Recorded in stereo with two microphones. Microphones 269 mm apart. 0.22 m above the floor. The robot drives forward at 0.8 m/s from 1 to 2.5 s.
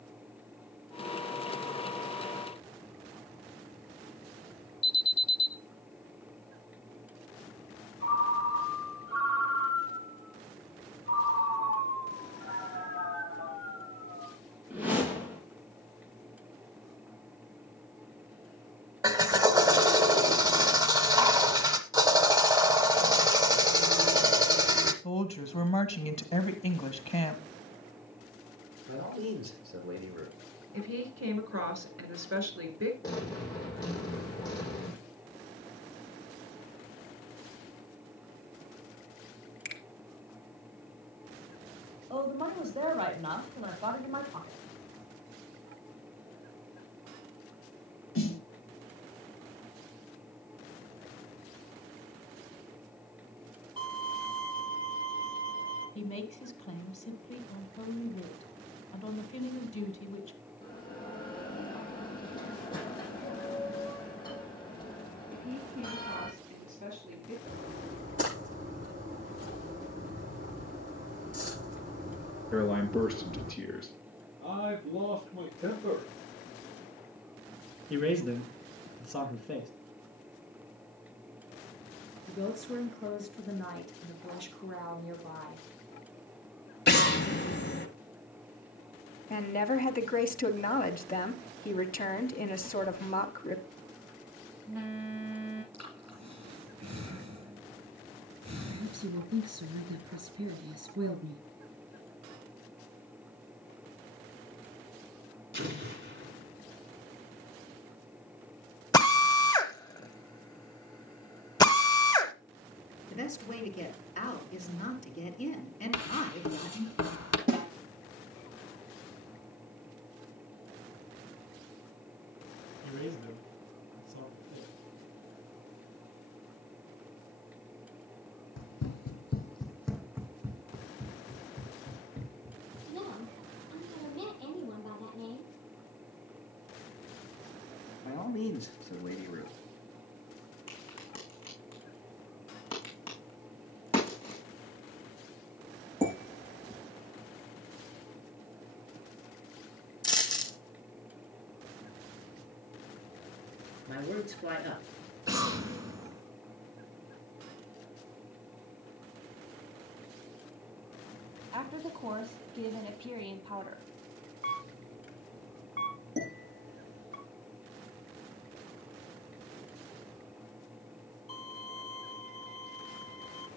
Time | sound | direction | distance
4.8 | an alarm | 40° right (ahead or behind) | 1.4 m
8.0 | a ringtone | 45° right (ahead or behind) | 4.5 m
14.7 | a whoosh | 5° right (ahead or behind) | 5 m
19.0 | a drill | 15° right (ahead or behind) | 0.8 m
25.0 | a woman speaking | 25° left (ahead or behind) | 1.4 m
28.9 | a man speaking | 60° right (ahead or behind) | 4 m
30.7 | a woman speaking | 65° right (ahead or behind) | 2.5 m
33.0 | an explosion | 15° left (ahead or behind) | 4 m
39.6 | a finger snap | 40° left (ahead or behind) | 1.3 m
42.1 | a woman speaking | 25° right (ahead or behind) | 1.6 m
48.1 | a snare drum | 50° left (ahead or behind) | 1.2 m
53.8 | a violin | 20° right (ahead or behind) | 8.5 m
56.0 | a woman speaking | 25° left (ahead or behind) | 1.5 m
60.6 | a bell | 15° left (ahead or behind) | 5 m
65.3 | a woman speaking | 30° right (ahead or behind) | 2.5 m
67.5 | a splash | 30° right (ahead or behind) | 9 m
72.5 | a man speaking | centre (ahead or behind) | 3.5 m
74.4 | a man speaking | 20° right (ahead or behind) | 7 m
77.9 | a man speaking | centre (ahead or behind) | 3 m
82.3 | a woman speaking | centre (ahead or behind) | 3 m
86.9 | an explosion | 40° left (ahead or behind) | 1.2 m
89.3 | a woman speaking | 30° left (ahead or behind) | 1.1 m
92.6 | a phone buzzing | 5° right (ahead or behind) | 7 m
95.7 | breathing | 70° right (ahead or behind) | 5 m
98.7 | a woman speaking | 70° right (ahead or behind) | 4 m
105.5 | an explosion | 45° right (ahead or behind) | 2.5 m
108.9 | a drill | 15° left (ahead or behind) | 1.0 m
113.1 | a woman speaking | 30° left (ahead or behind) | 2.5 m
115.9 | writing | 65° left (ahead or behind) | 0.8 m
117.5 | a snare drum | 35° right (ahead or behind) | 9 m
122.8 | a man speaking | 55° right (ahead or behind) | 2.5 m
128.6 | running footsteps | 70° left (ahead or behind) | 0.7 m
132.9 | a woman speaking | 15° right (ahead or behind) | 8 m
138.0 | a man speaking | 25° left (ahead or behind) | 1.8 m
140.7 | a crack | 20° left (ahead or behind) | 4.5 m
146.0 | dishes clattering | 5° right (ahead or behind) | 7.5 m
150.0 | a dropped coin | 15° left (ahead or behind) | 1.3 m
153.9 | a man speaking | 40° right (ahead or behind) | 4 m
155.3 | an explosion | 15° right (ahead or behind) | 1.3 m
161.5 | a woman speaking | 20° right (ahead or behind) | 1.4 m
164.4 | a camera shutter | 45° right (ahead or behind) | 1.6 m
166.2 | dishes clattering | 40° right (ahead or behind) | 8.5 m
171.3 | a violin | 25° left (ahead or behind) | 4 m